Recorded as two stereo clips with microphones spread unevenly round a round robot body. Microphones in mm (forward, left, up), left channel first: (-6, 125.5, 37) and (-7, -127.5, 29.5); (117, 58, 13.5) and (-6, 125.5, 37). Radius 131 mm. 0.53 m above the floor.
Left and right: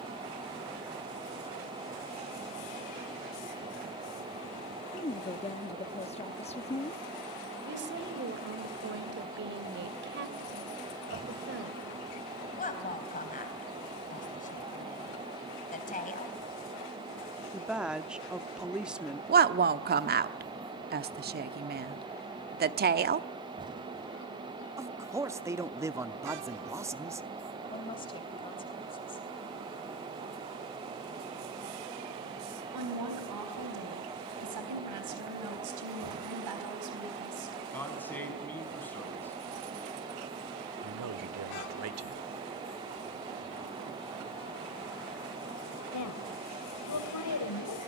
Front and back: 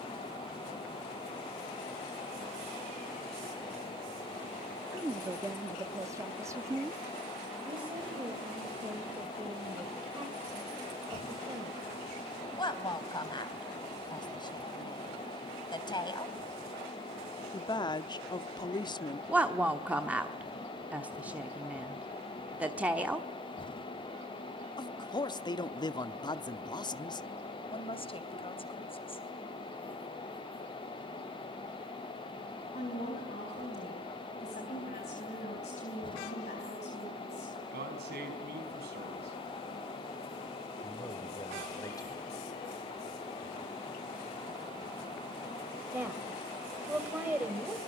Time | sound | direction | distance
4.9 | a woman speaking | 90° left | 0.8 m
7.6 | a woman speaking | 135° right | 2.5 m
12.6 | a woman speaking | 30° left | 3 m
17.5 | a woman speaking | 5° right | 0.8 m
19.3 | a woman speaking | 120° right | 1.0 m
24.8 | a man speaking | 20° right | 0.8 m
27.7 | a woman speaking | 20° left | 3 m
32.7 | a woman speaking | 80° right | 3.5 m
37.7 | a man speaking | 175° left | 5 m
40.8 | a man speaking | 95° right | 1.3 m
45.9 | a woman speaking | 70° left | 2.5 m